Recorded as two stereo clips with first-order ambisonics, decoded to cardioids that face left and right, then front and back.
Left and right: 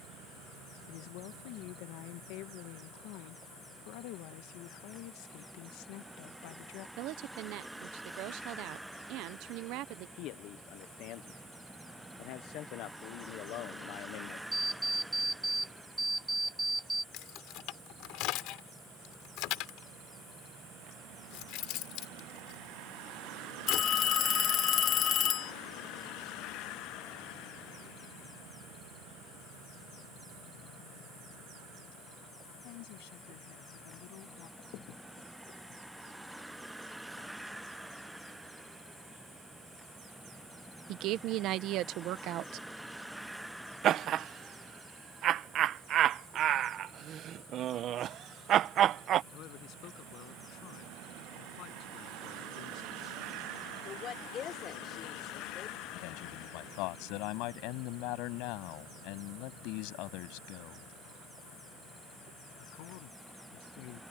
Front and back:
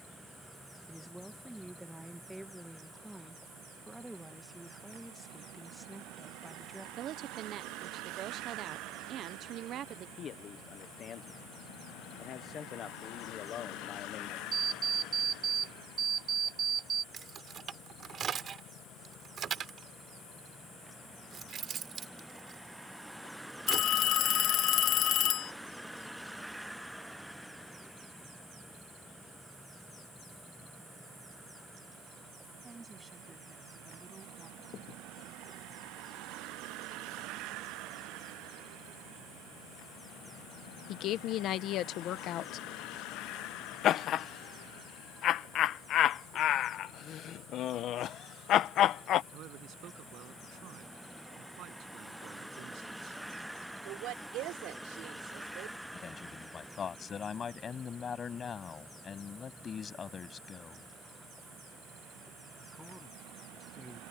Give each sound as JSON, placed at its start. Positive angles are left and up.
{"t": 0.9, "sound": "a woman speaking", "azimuth_deg": 90}
{"t": 7.0, "sound": "a woman speaking", "azimuth_deg": -125}
{"t": 10.2, "sound": "a man speaking", "azimuth_deg": 55}
{"t": 14.5, "sound": "an alarm clock", "azimuth_deg": -170}
{"t": 17.1, "sound": "keys jangling", "azimuth_deg": 115}
{"t": 23.7, "sound": "a phone ringing", "azimuth_deg": 45}
{"t": 32.6, "sound": "a woman speaking", "azimuth_deg": 100}
{"t": 34.6, "sound": "a crack", "azimuth_deg": 55}
{"t": 40.9, "sound": "a woman speaking", "azimuth_deg": -45}
{"t": 43.8, "sound": "laughter", "azimuth_deg": -40}
{"t": 49.3, "sound": "a man speaking", "azimuth_deg": 130}
{"t": 53.9, "sound": "a woman speaking", "azimuth_deg": 145}
{"t": 55.9, "sound": "a man speaking", "azimuth_deg": 65}
{"t": 62.6, "sound": "a man speaking", "azimuth_deg": 90}